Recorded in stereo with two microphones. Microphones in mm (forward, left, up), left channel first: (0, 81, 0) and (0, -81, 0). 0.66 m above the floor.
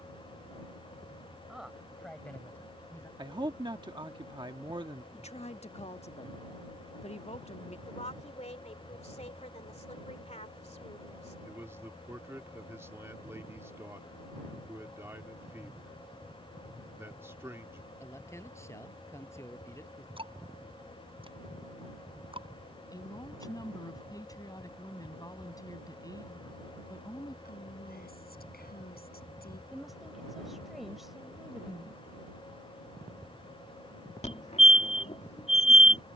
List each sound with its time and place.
1.5 s a man speaking: 5° right (ahead or behind); by 3.1 s 15° left (ahead or behind)
3.2 s a man speaking: 30° right (ahead or behind)
5.1 s a woman speaking: 40° left (ahead or behind)
7.9 s a woman speaking: 40° left (ahead or behind)
11.4 s a man speaking: 15° right (ahead or behind)
18.0 s a man speaking: 15° left (ahead or behind)
20.2 s ticking: 35° right (ahead or behind)
22.9 s a woman speaking: 20° left (ahead or behind)
27.4 s a woman speaking: 70° left (ahead or behind)
29.7 s a woman speaking: centre (ahead or behind)
34.2 s a fire alarm: 45° left (ahead or behind)